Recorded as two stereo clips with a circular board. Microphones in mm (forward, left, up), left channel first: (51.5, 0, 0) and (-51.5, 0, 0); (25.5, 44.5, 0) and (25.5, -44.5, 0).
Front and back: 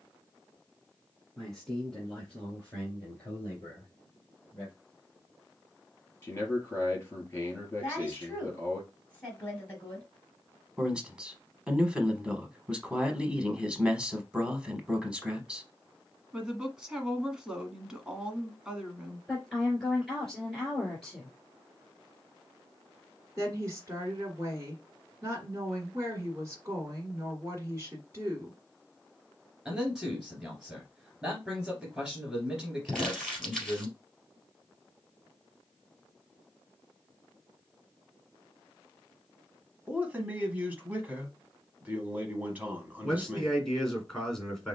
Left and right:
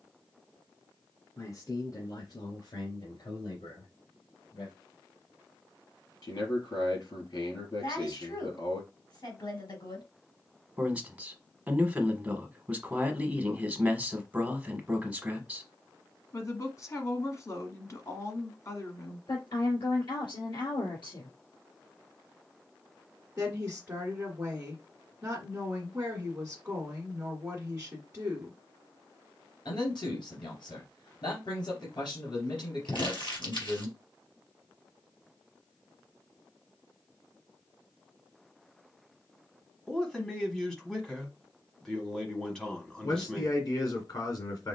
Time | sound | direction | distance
1.4 | a man speaking | 85° left | 1.3 m
6.2 | a man speaking | 65° left | 3.5 m
7.8 | a woman speaking | 70° left | 4 m
10.8 | a man speaking | 125° right | 1.0 m
16.3 | a woman speaking | 100° left | 1.3 m
19.3 | a woman speaking | 85° left | 2.5 m
23.4 | a woman speaking | 145° right | 1.6 m
29.6 | a man speaking | 95° left | 2.5 m
32.9 | crumpling | 85° left | 2.5 m
39.9 | a man speaking | 160° left | 1.0 m
43.0 | a man speaking | 85° left | 2 m